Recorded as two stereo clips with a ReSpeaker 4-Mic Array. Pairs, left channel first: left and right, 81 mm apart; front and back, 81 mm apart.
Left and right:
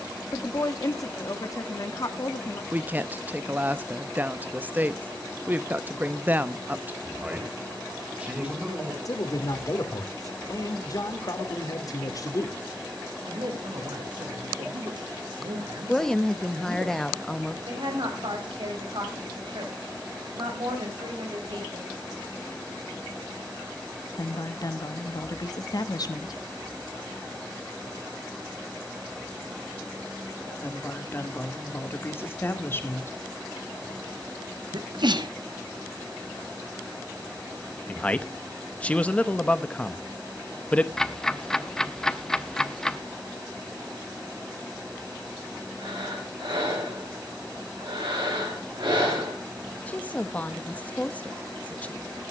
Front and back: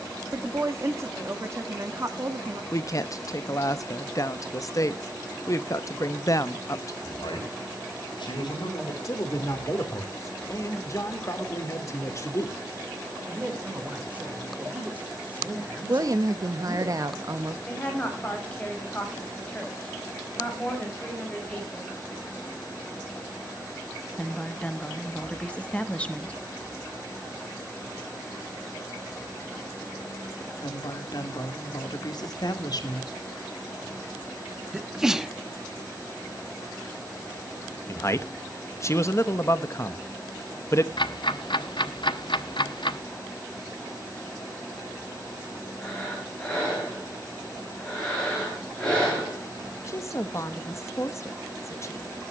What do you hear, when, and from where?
0.3 s a woman speaking: 130° left, 1.7 m
2.7 s a woman speaking: 30° right, 0.7 m
7.0 s a man speaking: 20° right, 3.5 m
9.1 s a man speaking: 50° left, 2 m
13.3 s a man speaking: 110° right, 2.5 m
15.9 s a woman speaking: 175° left, 0.9 m
17.7 s a woman speaking: 75° right, 5 m
24.2 s a woman speaking: 70° left, 1.2 m
30.6 s a woman speaking: 30° left, 1.8 m
34.7 s a sneeze: 95° right, 1.0 m
37.9 s a man speaking: 25° left, 0.9 m
41.0 s ticking: 5° left, 0.8 m
45.8 s breathing: 75° right, 10 m
49.9 s a woman speaking: 25° left, 1.1 m